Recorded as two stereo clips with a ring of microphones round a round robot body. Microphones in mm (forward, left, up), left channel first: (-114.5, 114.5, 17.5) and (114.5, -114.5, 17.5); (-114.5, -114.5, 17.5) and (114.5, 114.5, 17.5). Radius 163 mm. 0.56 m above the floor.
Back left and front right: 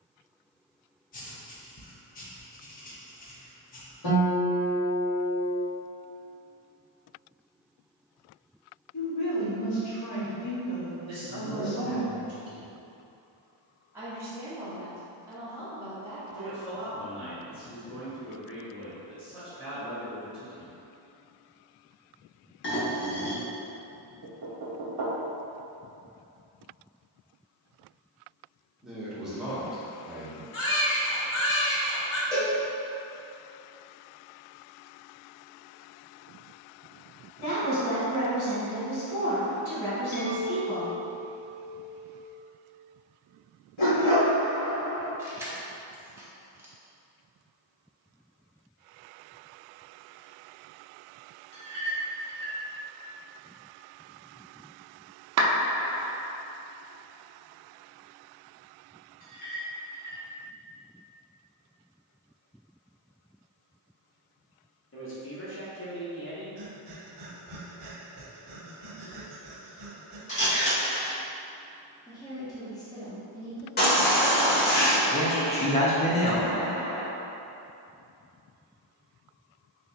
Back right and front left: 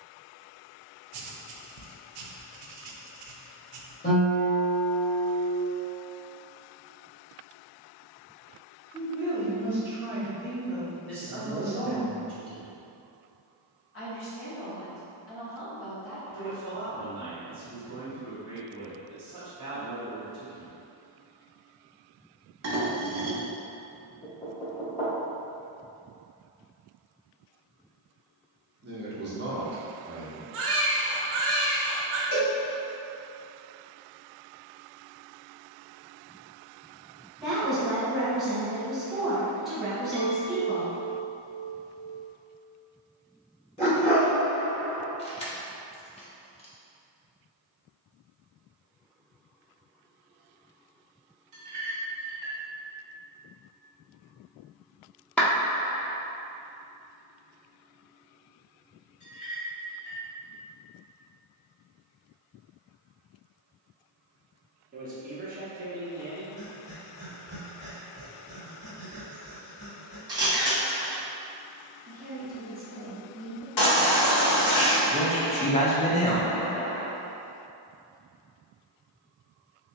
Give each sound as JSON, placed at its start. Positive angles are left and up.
{"t": 1.1, "sound": "writing", "azimuth_deg": 70, "distance_m": 0.5}
{"t": 4.0, "sound": "a guitar", "azimuth_deg": 165, "distance_m": 1.8}
{"t": 8.9, "sound": "a woman speaking", "azimuth_deg": 125, "distance_m": 1.3}
{"t": 11.1, "sound": "a man speaking", "azimuth_deg": -50, "distance_m": 1.6}
{"t": 13.9, "sound": "a woman speaking", "azimuth_deg": -125, "distance_m": 0.8}
{"t": 16.3, "sound": "a man speaking", "azimuth_deg": 65, "distance_m": 1.5}
{"t": 22.6, "sound": "dishes clattering", "azimuth_deg": 80, "distance_m": 0.8}
{"t": 24.2, "sound": "knocking", "azimuth_deg": -75, "distance_m": 1.1}
{"t": 28.8, "sound": "a man speaking", "azimuth_deg": 40, "distance_m": 0.9}
{"t": 30.5, "sound": "a baby crying", "azimuth_deg": 90, "distance_m": 0.8}
{"t": 32.3, "sound": "a cowbell", "azimuth_deg": -140, "distance_m": 1.6}
{"t": 37.4, "sound": "a woman speaking", "azimuth_deg": 135, "distance_m": 1.8}
{"t": 40.1, "sound": "a chime", "azimuth_deg": 150, "distance_m": 0.8}
{"t": 43.8, "sound": "a dog barking", "azimuth_deg": 155, "distance_m": 1.9}
{"t": 45.2, "sound": "keys jangling", "azimuth_deg": -110, "distance_m": 0.6}
{"t": 51.5, "sound": "a clink", "azimuth_deg": 80, "distance_m": 1.1}
{"t": 55.4, "sound": "a clap", "azimuth_deg": -50, "distance_m": 0.6}
{"t": 59.2, "sound": "a clink", "azimuth_deg": 170, "distance_m": 1.4}
{"t": 64.9, "sound": "a man speaking", "azimuth_deg": 100, "distance_m": 1.1}
{"t": 66.6, "sound": "breathing", "azimuth_deg": -25, "distance_m": 0.8}
{"t": 70.3, "sound": "a camera shutter", "azimuth_deg": 105, "distance_m": 1.3}
{"t": 72.1, "sound": "a woman speaking", "azimuth_deg": 70, "distance_m": 0.8}
{"t": 73.8, "sound": "a baby crying", "azimuth_deg": -160, "distance_m": 1.0}
{"t": 75.1, "sound": "a man speaking", "azimuth_deg": 180, "distance_m": 0.6}